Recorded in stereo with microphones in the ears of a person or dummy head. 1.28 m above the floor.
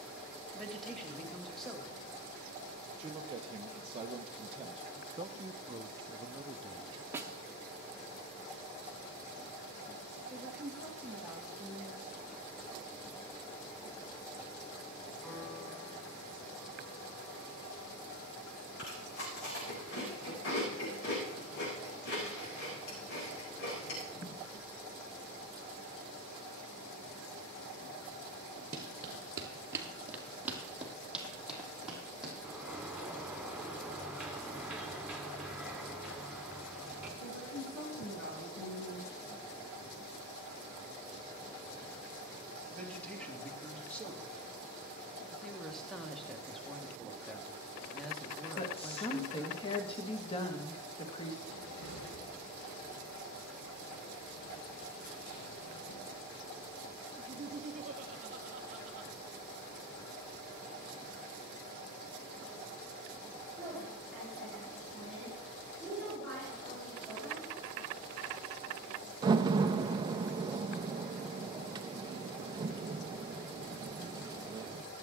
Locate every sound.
0.5 s a man speaking: centre (ahead or behind), 2 m
3.0 s a man speaking: 30° right (ahead or behind), 0.7 m
5.0 s a man speaking: 25° right (ahead or behind), 0.6 m
7.1 s a snare drum: 20° right (ahead or behind), 0.9 m
10.3 s a woman speaking: 10° right (ahead or behind), 1.9 m
15.2 s a piano: 10° left (ahead or behind), 4.5 m
18.8 s chewing: 60° left (ahead or behind), 7.5 m
24.1 s a thud: 65° left (ahead or behind), 3.5 m
28.7 s running footsteps: 25° right (ahead or behind), 1.4 m; by 32.3 s 5° right (ahead or behind), 4 m
32.4 s a sliding door: 5° right (ahead or behind), 2.5 m
37.2 s a woman speaking: 85° left, 6 m
42.7 s a man speaking: 5° left (ahead or behind), 2.5 m
45.3 s a woman speaking: centre (ahead or behind), 1.0 m
48.5 s a woman speaking: 25° left (ahead or behind), 1.6 m
51.5 s a cupboard door: 75° left (ahead or behind), 4.5 m
57.2 s laughter: 35° right (ahead or behind), 1.0 m
63.6 s a woman speaking: 5° left (ahead or behind), 7 m
69.2 s a door slam: 25° right (ahead or behind), 0.6 m